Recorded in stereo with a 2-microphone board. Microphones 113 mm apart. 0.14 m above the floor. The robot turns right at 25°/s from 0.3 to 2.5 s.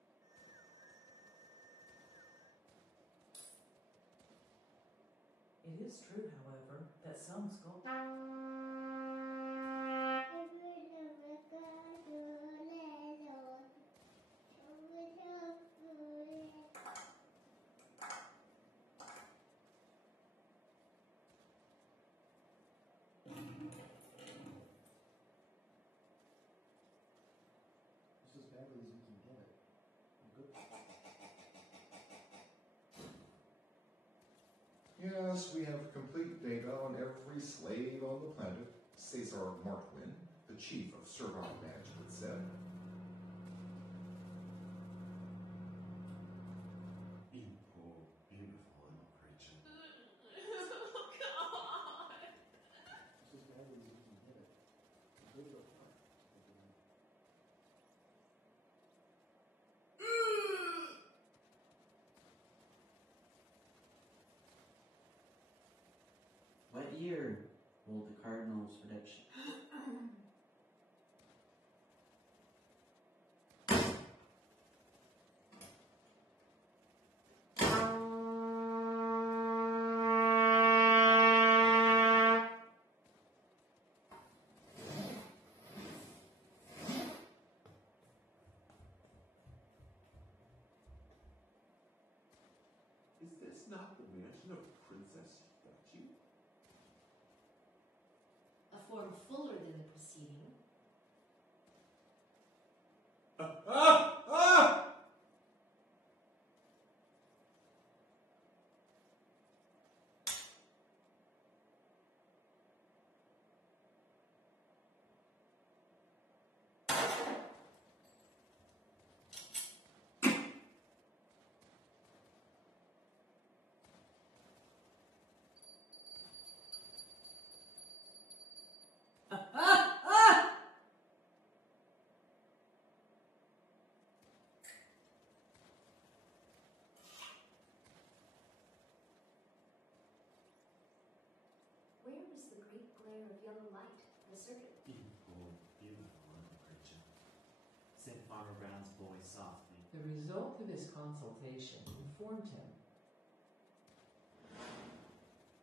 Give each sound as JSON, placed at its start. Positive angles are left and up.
{"t": 3.3, "sound": "keys jangling", "side_deg": -30, "distance_m": 0.9}
{"t": 5.6, "sound": "a woman speaking", "side_deg": 40, "distance_m": 2.0}
{"t": 7.8, "sound": "a trumpet", "side_deg": 50, "distance_m": 1.0}
{"t": 10.3, "sound": "singing", "side_deg": 45, "distance_m": 0.7}
{"t": 16.7, "sound": "tapping", "side_deg": 60, "distance_m": 1.0}
{"t": 23.2, "sound": "dripping", "side_deg": 70, "distance_m": 1.0}
{"t": 28.2, "sound": "a man speaking", "side_deg": -15, "distance_m": 1.5}
{"t": 30.5, "sound": "a squeak", "side_deg": 75, "distance_m": 1.0}
{"t": 32.9, "sound": "a camera shutter", "side_deg": 65, "distance_m": 1.4}
{"t": 35.0, "sound": "a man speaking", "side_deg": 10, "distance_m": 1.3}
{"t": 41.4, "sound": "a microwave", "side_deg": 40, "distance_m": 1.1}
{"t": 47.3, "sound": "a man speaking", "side_deg": 15, "distance_m": 1.1}
{"t": 49.6, "sound": "crying", "side_deg": 5, "distance_m": 0.9}
{"t": 53.2, "sound": "a man speaking", "side_deg": 35, "distance_m": 1.7}
{"t": 60.0, "sound": "a scream", "side_deg": 25, "distance_m": 1.9}
{"t": 66.7, "sound": "a man speaking", "side_deg": 15, "distance_m": 1.9}
{"t": 69.3, "sound": "throat clearing", "side_deg": -10, "distance_m": 1.0}
{"t": 73.7, "sound": "a door slam", "side_deg": 35, "distance_m": 1.2}
{"t": 77.7, "sound": "a trumpet", "side_deg": 40, "distance_m": 0.7}
{"t": 84.1, "sound": "a zipper", "side_deg": 25, "distance_m": 0.9}
{"t": 87.7, "sound": "running footsteps", "side_deg": -15, "distance_m": 0.8}
{"t": 93.2, "sound": "a man speaking", "side_deg": 20, "distance_m": 1.1}
{"t": 98.7, "sound": "a woman speaking", "side_deg": 55, "distance_m": 1.7}
{"t": 103.4, "sound": "a scream", "side_deg": 20, "distance_m": 1.0}
{"t": 110.3, "sound": "breaking glass", "side_deg": 30, "distance_m": 1.1}
{"t": 116.9, "sound": "a gunshot", "side_deg": 5, "distance_m": 0.8}
{"t": 120.2, "sound": "hammering", "side_deg": 25, "distance_m": 0.6}
{"t": 125.6, "sound": "a bell", "side_deg": 30, "distance_m": 1.4}
{"t": 129.3, "sound": "a scream", "side_deg": -15, "distance_m": 1.1}
{"t": 134.6, "sound": "a finger snap", "side_deg": 35, "distance_m": 1.7}
{"t": 137.0, "sound": "chewing", "side_deg": 60, "distance_m": 1.6}
{"t": 142.0, "sound": "a woman speaking", "side_deg": 15, "distance_m": 1.2}
{"t": 144.9, "sound": "a man speaking", "side_deg": 10, "distance_m": 1.2}
{"t": 149.9, "sound": "a woman speaking", "side_deg": -20, "distance_m": 1.1}
{"t": 151.9, "sound": "a thud", "side_deg": 30, "distance_m": 0.8}
{"t": 154.3, "sound": "a whoosh", "side_deg": 0, "distance_m": 0.7}